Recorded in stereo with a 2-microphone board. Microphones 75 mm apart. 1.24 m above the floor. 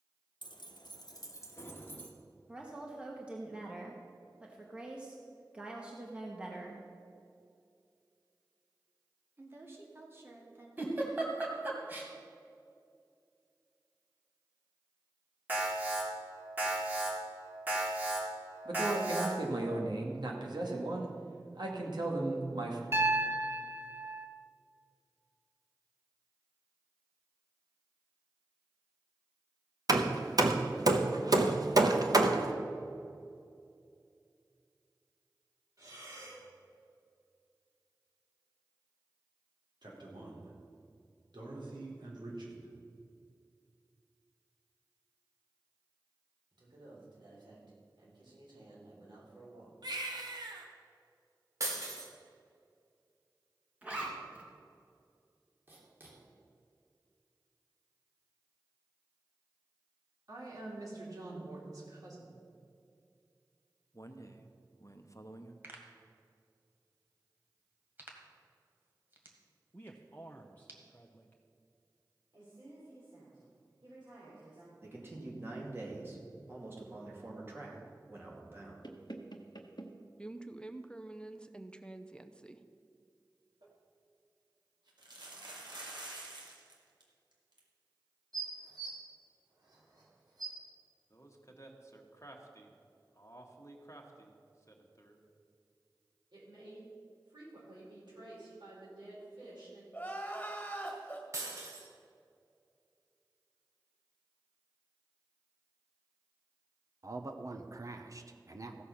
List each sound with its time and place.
0.4 s keys jangling: 80° left, 1.0 m; by 2.1 s 20° left (ahead or behind), 1.4 m
2.5 s a woman speaking: 15° right (ahead or behind), 1.3 m
9.4 s a woman speaking: 30° right (ahead or behind), 2 m
10.8 s a giggle: 25° right (ahead or behind), 1.8 m
15.5 s an alarm: 20° right (ahead or behind), 3 m
18.6 s a man speaking: 70° right (ahead or behind), 1.9 m
22.9 s a piano: 35° right (ahead or behind), 1.3 m
29.9 s hammering: 55° right (ahead or behind), 0.8 m
35.8 s breathing: 65° right (ahead or behind), 3.5 m
39.8 s a man speaking: 75° right (ahead or behind), 3.5 m
46.5 s a man speaking: 85° right, 3.5 m
49.8 s a baby crying: 65° right (ahead or behind), 1.4 m
51.6 s breaking glass: 45° right (ahead or behind), 2 m
53.8 s a zipper: 20° right (ahead or behind), 2.5 m
55.7 s writing: 25° right (ahead or behind), 2.5 m
60.3 s a woman speaking: 55° right (ahead or behind), 3 m
63.9 s a man speaking: 45° left (ahead or behind), 0.9 m
65.6 s a pop: 25° right (ahead or behind), 1.6 m
69.7 s a man speaking: 25° left (ahead or behind), 0.7 m
72.3 s a woman speaking: 85° right, 4 m
74.8 s a man speaking: 30° right (ahead or behind), 2.5 m
78.8 s knocking: 70° left (ahead or behind), 0.9 m
80.2 s a woman speaking: 10° left (ahead or behind), 0.6 m
83.6 s crumpling: 80° right, 2 m
88.3 s dishes clattering: 60° right (ahead or behind), 2.5 m
91.1 s a man speaking: 40° left (ahead or behind), 1.4 m
96.3 s a woman speaking: 85° right, 5 m
99.9 s crying: 20° left (ahead or behind), 2 m
101.3 s breaking glass: 50° right (ahead or behind), 3 m
107.0 s a man speaking: 45° right (ahead or behind), 0.9 m